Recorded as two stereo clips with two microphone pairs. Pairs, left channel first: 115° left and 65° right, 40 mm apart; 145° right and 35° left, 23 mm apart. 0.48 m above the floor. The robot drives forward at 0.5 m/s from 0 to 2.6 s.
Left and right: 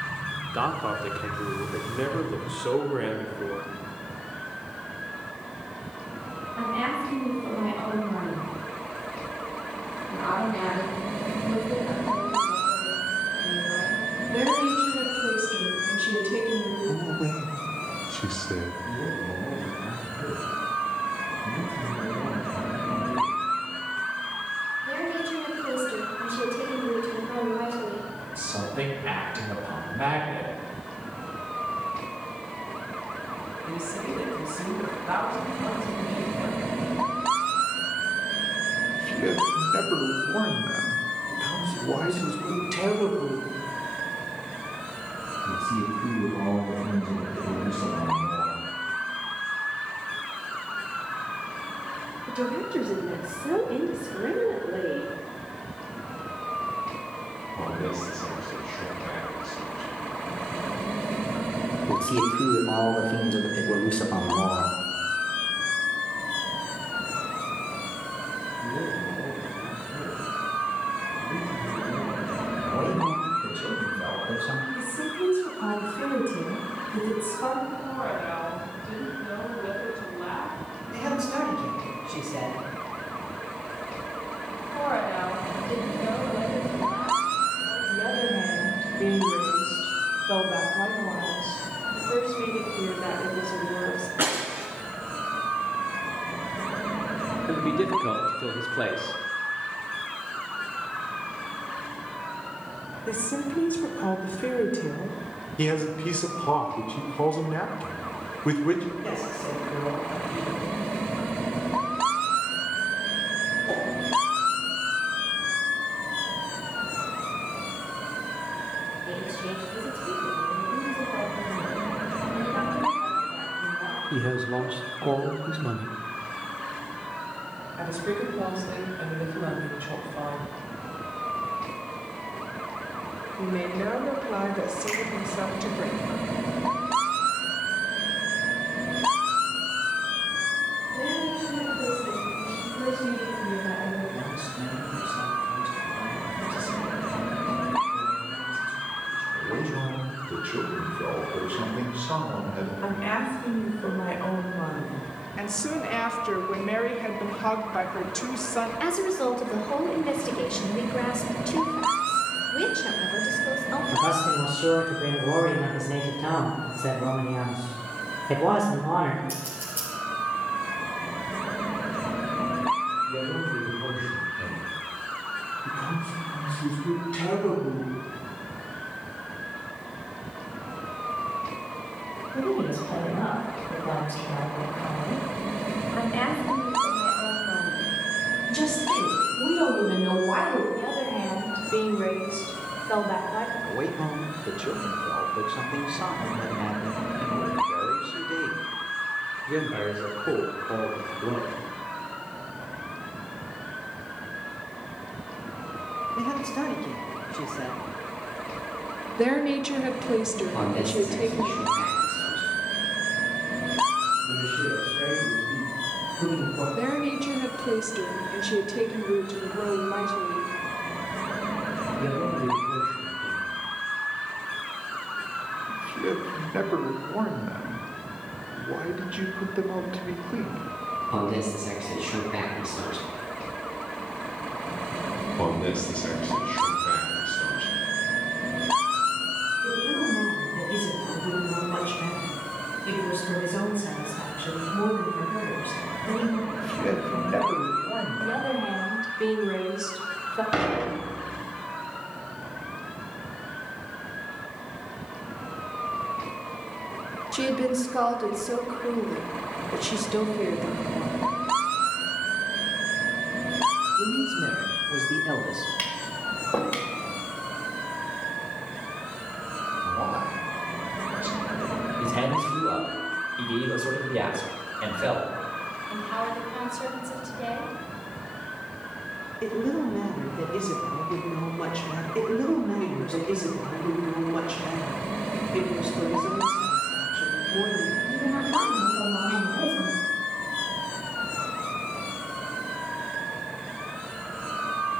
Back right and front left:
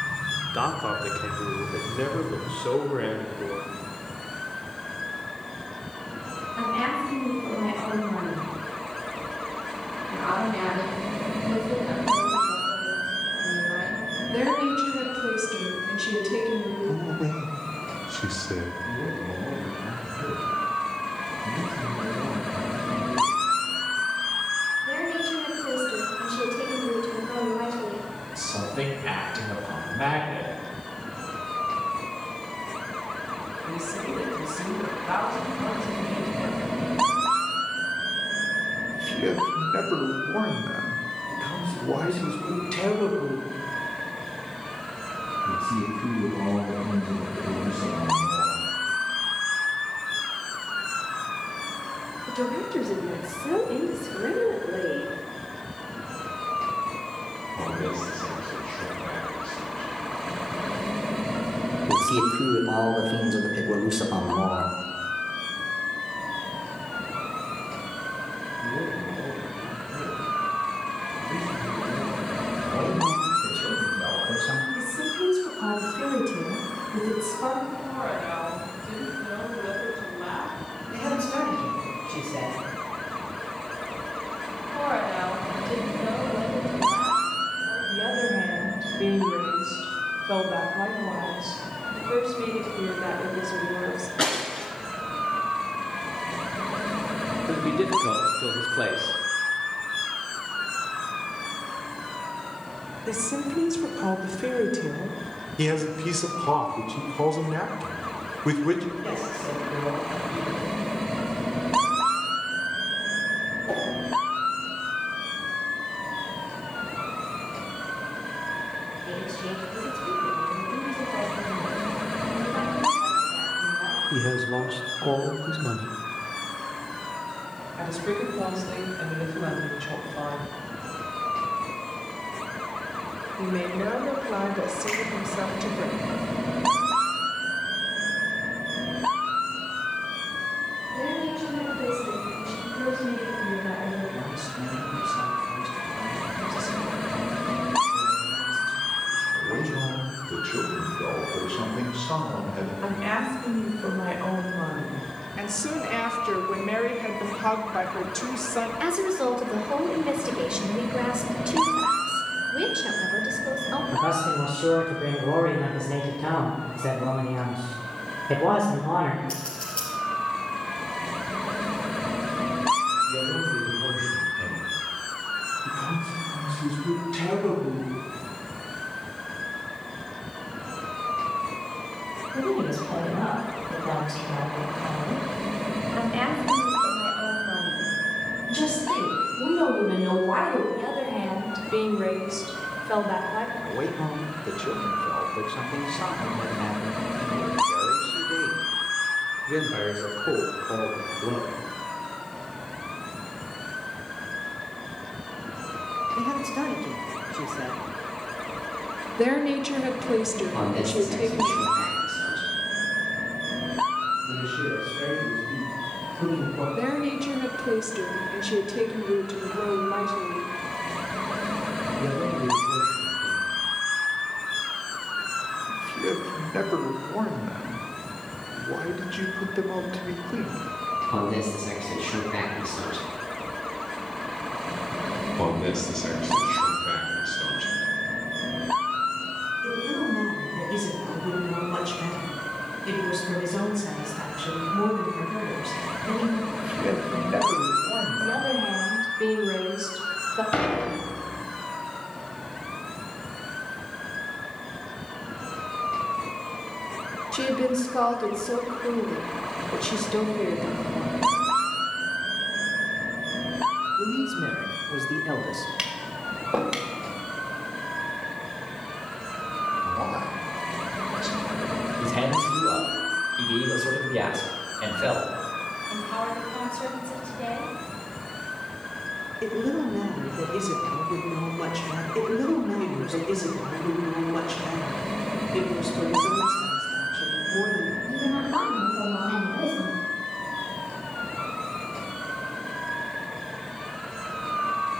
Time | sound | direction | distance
0.5 | a man speaking | 60° right | 0.8 m
6.6 | a woman speaking | 115° right | 3.5 m
10.1 | a woman speaking | straight behind | 4.5 m
14.3 | a woman speaking | 35° right | 3 m
16.9 | a man speaking | 165° left | 0.7 m
18.9 | a man speaking | 100° left | 2.5 m
24.8 | a woman speaking | 85° right | 3.5 m
28.4 | a man speaking | 50° right | 3 m
33.6 | a woman speaking | 55° right | 2.5 m
38.9 | a man speaking | 130° left | 0.9 m
41.3 | a man speaking | 145° right | 1.7 m
45.5 | a man speaking | 170° right | 4.5 m
52.3 | a woman speaking | 75° right | 0.9 m
57.5 | a man speaking | 175° left | 3.5 m
61.9 | a man speaking | 95° left | 1.2 m
68.6 | a man speaking | 60° right | 2.5 m
72.6 | a man speaking | 85° right | 2.5 m
74.7 | a woman speaking | 145° left | 3 m
77.8 | a woman speaking | straight behind | 4.5 m
80.9 | a man speaking | 140° right | 4.5 m
84.7 | a woman speaking | 140° left | 3 m
87.9 | a woman speaking | 105° left | 1.4 m
92.0 | a woman speaking | 85° left | 1.3 m
94.2 | breaking glass | 85° right | 2.5 m
97.5 | a man speaking | 135° left | 0.7 m
103.1 | a woman speaking | 100° left | 1.1 m
105.6 | a man speaking | 150° left | 1.0 m
109.0 | a man speaking | 175° right | 2.5 m
113.7 | a whoosh | 170° right | 2 m
119.0 | a woman speaking | 90° right | 3.5 m
124.1 | a man speaking | 65° right | 0.8 m
127.8 | a woman speaking | 70° right | 2 m
133.4 | a woman speaking | 10° right | 1.1 m
134.9 | a finger snap | 160° right | 3.5 m
140.9 | a woman speaking | 125° left | 5 m
142.6 | a woman speaking | 155° right | 3.5 m
144.1 | a man speaking | 40° right | 2.5 m
149.3 | a man speaking | 90° right | 1.9 m
152.8 | a woman speaking | 140° left | 1.9 m
155.4 | a woman speaking | straight behind | 0.9 m
158.8 | a woman speaking | 60° left | 1.1 m
163.9 | a man speaking | 145° right | 1.2 m
169.3 | scissors | 100° right | 4 m
173.1 | a man speaking | 35° right | 3 m
175.7 | a man speaking | 170° left | 4.5 m
182.3 | a woman speaking | 140° left | 3 m
186.0 | a woman speaking | 80° left | 1.8 m
188.5 | a woman speaking | 165° right | 3.5 m
190.7 | a woman speaking | 115° left | 1.2 m
193.6 | a man speaking | 115° right | 0.9 m
199.5 | a man speaking | 50° right | 0.9 m
206.2 | a man speaking | 85° left | 0.7 m
209.2 | a woman speaking | 15° right | 0.8 m
210.5 | a man speaking | 160° left | 4.5 m
214.3 | a man speaking | 145° left | 4.5 m
216.7 | a woman speaking | straight ahead | 0.7 m
222.0 | a man speaking | 40° right | 1.2 m
225.7 | a man speaking | 60° right | 0.8 m
231.1 | a man speaking | 125° right | 4.5 m
235.4 | a man speaking | 165° left | 1.8 m
239.6 | a woman speaking | 150° left | 3 m
246.5 | a man speaking | 45° left | 1.5 m
248.2 | a woman speaking | 5° left | 1.3 m
250.5 | dishes clattering | 140° right | 1.8 m
257.3 | a woman speaking | 140° right | 1.0 m
264.0 | a man speaking | 60° right | 0.9 m
265.8 | tapping | 90° left | 1.2 m
269.8 | a man speaking | 35° right | 2.5 m
272.0 | a man speaking | 25° right | 2 m
275.9 | a woman speaking | 140° right | 1.8 m
279.4 | a woman speaking | 110° left | 1.0 m
282.1 | a woman speaking | 80° right | 1.4 m
288.1 | a woman speaking | 105° right | 2.5 m